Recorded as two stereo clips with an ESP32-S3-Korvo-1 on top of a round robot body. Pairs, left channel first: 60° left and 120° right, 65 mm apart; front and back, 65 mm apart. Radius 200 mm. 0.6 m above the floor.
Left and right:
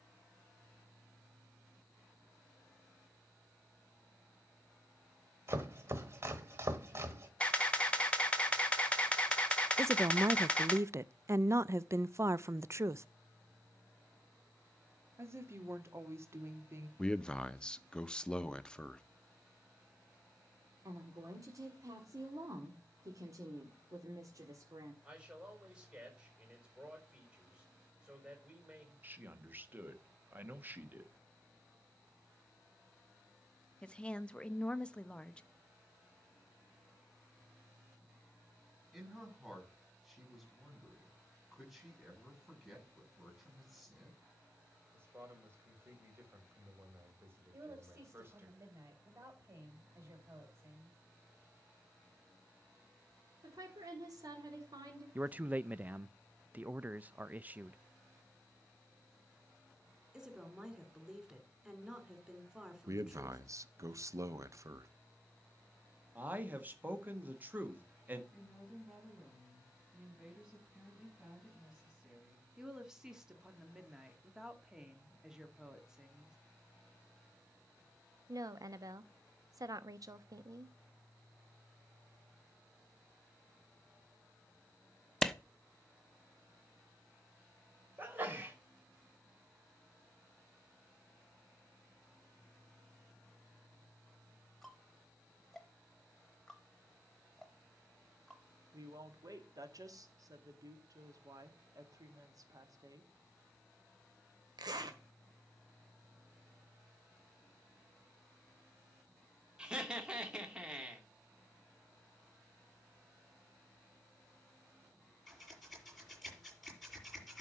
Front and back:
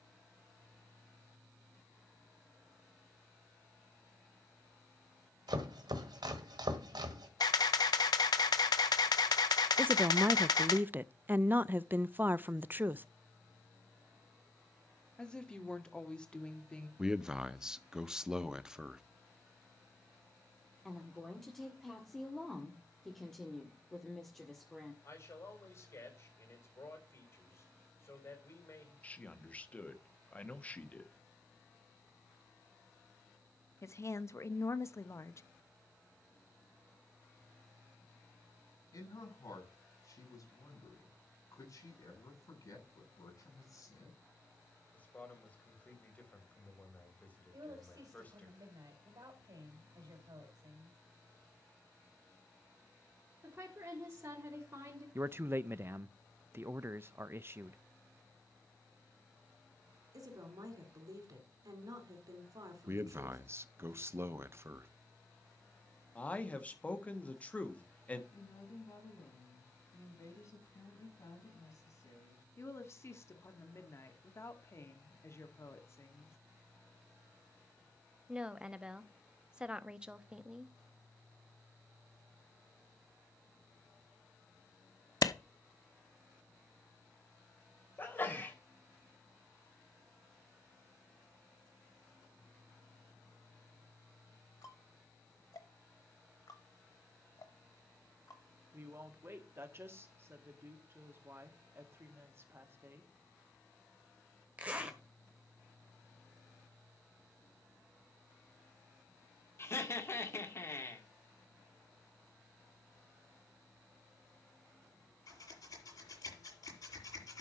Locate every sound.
5.5 s chopping: 170° right, 1.2 m
7.4 s a camera shutter: 15° right, 0.9 m
9.8 s a woman speaking: 135° right, 0.6 m
15.2 s a woman speaking: 75° right, 1.9 m
17.0 s a man speaking: 115° left, 0.9 m
20.9 s a woman speaking: 85° right, 2.0 m
25.0 s a man speaking: 45° right, 5 m
29.0 s a man speaking: 65° right, 1.4 m
33.8 s a woman speaking: 10° right, 0.9 m
38.9 s a man speaking: 30° right, 7.5 m
44.9 s a man speaking: 65° right, 3.5 m
47.5 s a woman speaking: 165° right, 4 m
53.4 s a woman speaking: 125° right, 4 m
55.1 s a man speaking: 170° right, 0.6 m
60.1 s a woman speaking: 160° left, 3 m
62.9 s a man speaking: 140° right, 1.0 m
66.2 s a man speaking: 65° right, 1.7 m
68.3 s a woman speaking: 35° right, 5 m
72.6 s a woman speaking: 40° right, 2 m
78.3 s a woman speaking: 105° right, 1.1 m
85.2 s a clap: 25° right, 0.8 m
88.0 s a sneeze: 60° right, 3.5 m
94.6 s ticking: 25° right, 0.5 m
98.7 s a woman speaking: 135° right, 2 m
104.6 s a zipper: 110° right, 1.7 m
109.6 s laughter: 45° right, 2.5 m
115.3 s scissors: 25° right, 7.5 m